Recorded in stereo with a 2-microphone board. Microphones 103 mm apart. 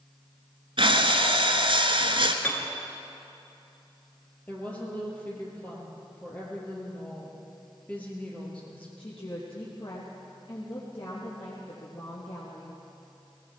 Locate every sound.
0.8 s breathing: 60° right (ahead or behind), 1.2 m
2.4 s a piano: 20° left (ahead or behind), 2 m
4.5 s a woman speaking: 15° left (ahead or behind), 4 m
9.0 s a woman speaking: 65° left (ahead or behind), 4 m